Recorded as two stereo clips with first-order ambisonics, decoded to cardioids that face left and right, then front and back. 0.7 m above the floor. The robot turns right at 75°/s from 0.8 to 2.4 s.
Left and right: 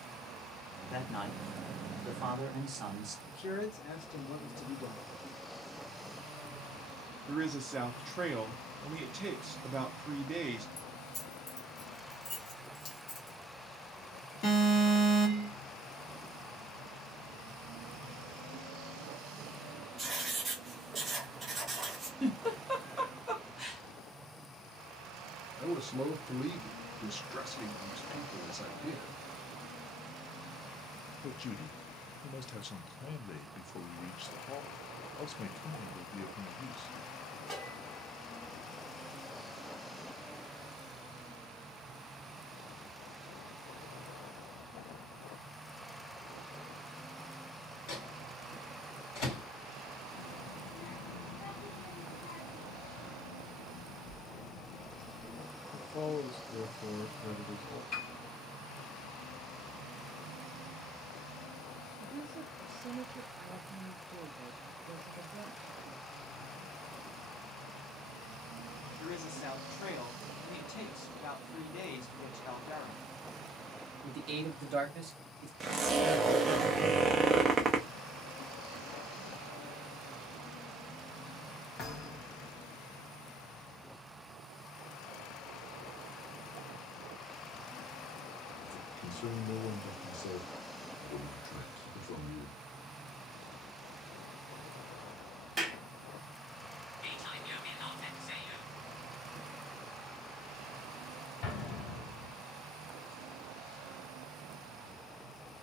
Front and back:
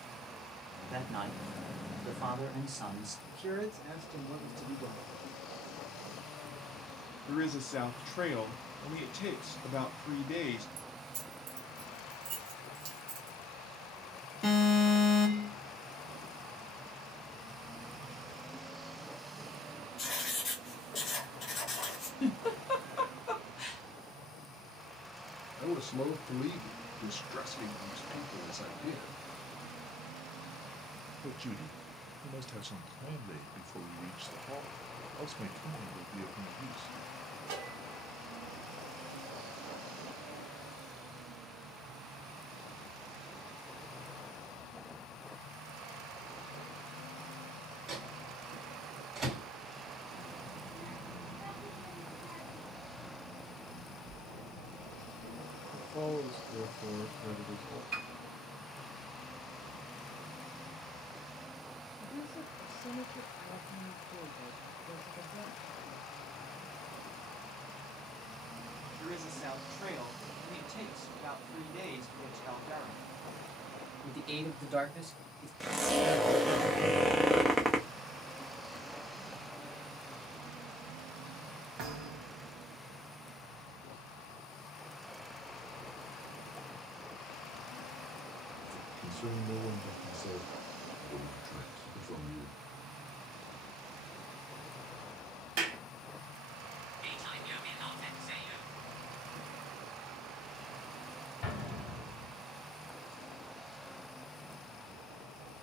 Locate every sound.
0.9 s a man speaking: 125° left, 1.1 m; by 3.2 s 125° right, 1.1 m
3.3 s a man speaking: 110° left, 1.5 m
7.3 s a man speaking: 20° right, 0.6 m
10.8 s keys jangling: 150° left, 1.3 m
14.4 s an alarm: 65° left, 1.7 m
20.0 s writing: 30° right, 0.9 m
22.2 s a giggle: 5° right, 1.0 m
25.6 s a man speaking: 20° left, 0.9 m
31.2 s a man speaking: 110° left, 0.5 m
37.5 s a bell: 175° left, 1.1 m
47.9 s a microwave: 110° left, 2.5 m
50.1 s a child speaking: 100° left, 1.0 m
55.7 s a man speaking: 70° left, 0.6 m
57.9 s a piano: 125° left, 2.5 m
62.0 s a woman speaking: 75° right, 0.7 m
69.0 s a man speaking: 95° left, 1.3 m
74.0 s a man speaking: 125° right, 1.2 m
75.6 s a zipper: 115° right, 0.7 m
81.8 s a thud: 140° left, 1.5 m
88.6 s a man speaking: 75° left, 1.3 m
95.6 s a clap: 170° right, 1.4 m
97.0 s whispering: 130° left, 0.9 m
101.4 s an explosion: 50° left, 1.3 m